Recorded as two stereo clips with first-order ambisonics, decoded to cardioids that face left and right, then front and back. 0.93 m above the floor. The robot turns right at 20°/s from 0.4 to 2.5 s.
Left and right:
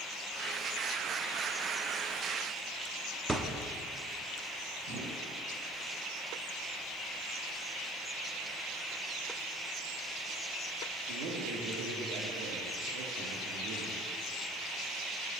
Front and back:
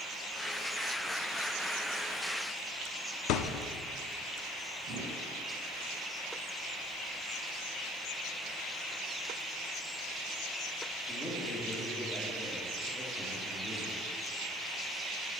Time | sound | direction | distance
3.3 | a thud | 10° right | 0.6 m
4.8 | a whoosh | 125° right | 2.5 m
11.1 | a man speaking | 90° right | 1.8 m